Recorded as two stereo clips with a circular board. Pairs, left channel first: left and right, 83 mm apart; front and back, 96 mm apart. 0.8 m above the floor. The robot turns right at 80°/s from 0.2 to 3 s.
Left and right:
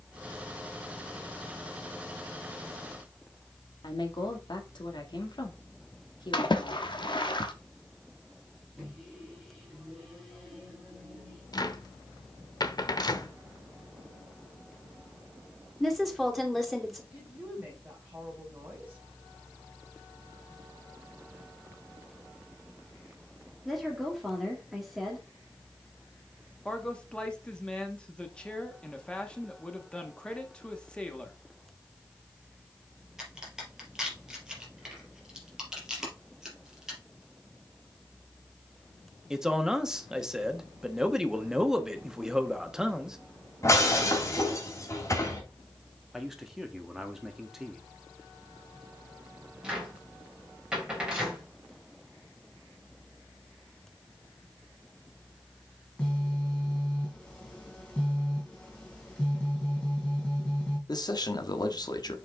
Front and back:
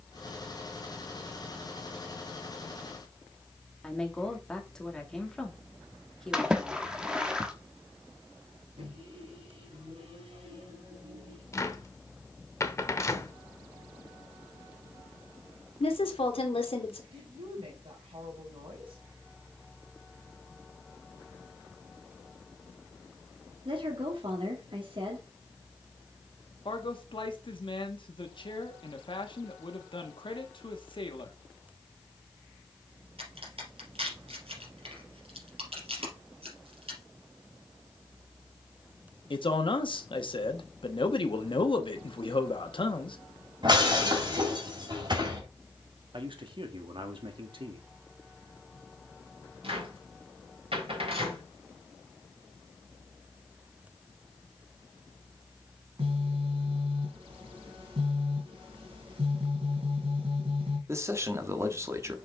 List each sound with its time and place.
3.8 s a woman speaking: 85° left, 1.7 m
6.3 s a splash: 100° left, 1.1 m
8.8 s a microwave: straight behind, 4.5 m
11.5 s a cupboard door: 60° left, 0.9 m
15.8 s a woman speaking: straight ahead, 2 m
17.1 s a woman speaking: 165° right, 3.5 m
23.6 s a woman speaking: straight behind, 1.9 m
26.6 s a man speaking: 15° left, 1.5 m
33.2 s a crack: 175° right, 3.5 m
39.3 s a man speaking: 10° right, 1.0 m
43.6 s breaking glass: 140° left, 3 m
46.1 s a man speaking: 175° right, 1.5 m
49.6 s a cupboard door: 170° right, 4 m
56.0 s a phone buzzing: 170° left, 3 m
60.9 s a man speaking: 120° left, 1.1 m